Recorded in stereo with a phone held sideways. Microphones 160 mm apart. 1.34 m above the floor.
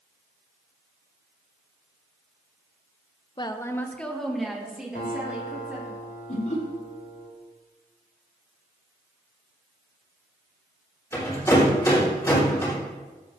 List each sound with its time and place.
3.4 s a woman speaking: 30° left (ahead or behind), 0.7 m; by 6.0 s 10° right (ahead or behind), 3 m
5.0 s a guitar: 75° left (ahead or behind), 2.5 m
6.3 s laughter: 50° left (ahead or behind), 3.5 m
11.1 s a rattle: 20° left (ahead or behind), 3.5 m